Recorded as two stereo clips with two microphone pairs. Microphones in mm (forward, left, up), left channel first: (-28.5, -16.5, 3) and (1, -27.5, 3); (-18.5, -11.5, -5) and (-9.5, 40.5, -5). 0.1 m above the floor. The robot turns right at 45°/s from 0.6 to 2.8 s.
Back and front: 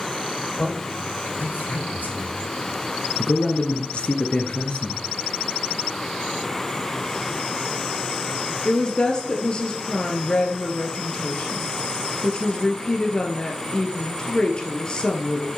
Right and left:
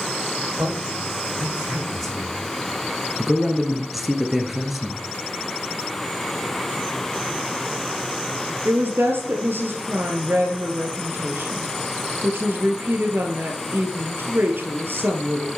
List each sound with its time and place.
0.6 s a man speaking: 110° left, 4.5 m; by 2.4 s 170° right, 4.5 m
3.2 s a man speaking: 165° left, 1.3 m
8.7 s a woman speaking: 105° left, 1.6 m